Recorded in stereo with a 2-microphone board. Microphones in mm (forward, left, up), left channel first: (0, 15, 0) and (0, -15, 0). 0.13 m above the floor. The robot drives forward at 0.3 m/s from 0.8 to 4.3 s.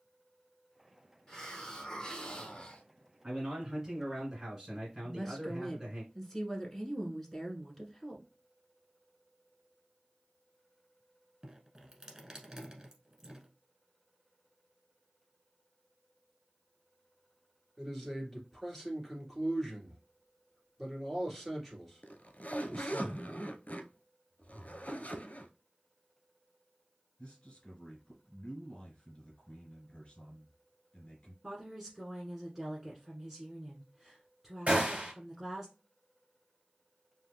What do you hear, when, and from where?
1.3 s a hiss: 20° left (ahead or behind), 1.0 m; by 2.8 s 35° left (ahead or behind), 0.6 m
3.2 s a man speaking: 20° right (ahead or behind), 1.7 m
5.0 s a woman speaking: 5° left (ahead or behind), 1.2 m
11.4 s dripping: 25° right (ahead or behind), 1.0 m
17.8 s a man speaking: centre (ahead or behind), 1.8 m
22.0 s a zipper: 60° left (ahead or behind), 0.5 m
27.2 s a man speaking: 30° left (ahead or behind), 2 m
31.4 s a woman speaking: 10° right (ahead or behind), 1.1 m
34.7 s a gunshot: 50° right (ahead or behind), 2.5 m